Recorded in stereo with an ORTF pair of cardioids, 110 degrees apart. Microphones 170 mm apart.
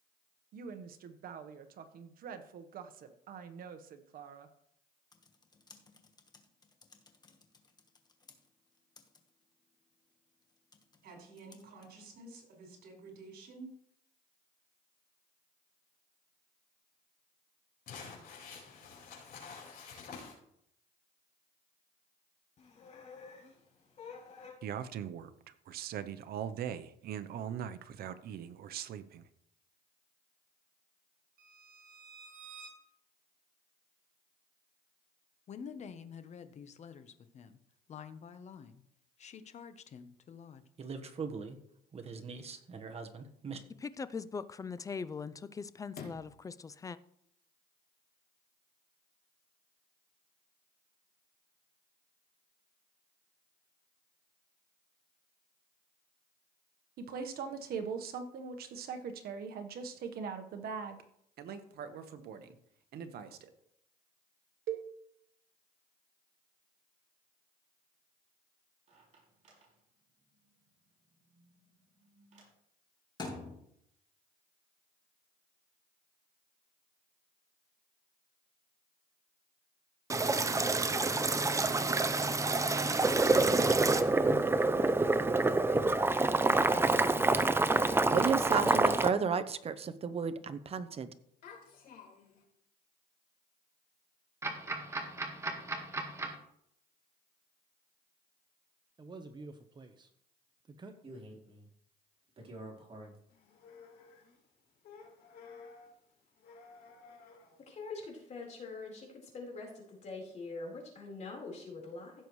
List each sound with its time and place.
0.5 s a woman speaking: 60° right, 1.3 m
5.1 s typing on a keyboard: 25° left, 1.4 m
11.0 s a woman speaking: 70° right, 5.5 m
17.9 s crumpling: 60° left, 4.5 m
22.6 s a squeak: 45° left, 4 m
24.6 s a man speaking: 65° right, 0.8 m
31.4 s a violin: 60° right, 1.8 m
35.5 s a woman speaking: 45° left, 1.0 m
40.8 s a man speaking: 35° right, 1.4 m
43.7 s a woman speaking: 20° left, 0.5 m
46.0 s a sliding door: 60° left, 2 m
57.0 s a woman speaking: 65° right, 1.3 m
61.4 s a man speaking: 70° right, 1.3 m
64.7 s a cowbell: 65° right, 1.2 m
68.9 s a squeak: 45° right, 6.5 m
73.2 s a thud: 25° left, 5 m
80.1 s dripping: 20° right, 0.7 m
83.0 s boiling: 15° right, 0.6 m
88.1 s a woman speaking: 35° right, 0.8 m
91.4 s a child speaking: 65° left, 3.5 m
94.4 s ticking: 15° right, 1.6 m
99.0 s a man speaking: 25° right, 0.9 m
101.0 s a man speaking: 35° right, 4 m
103.3 s a squeak: 65° left, 3 m
107.6 s a woman speaking: 45° left, 4.5 m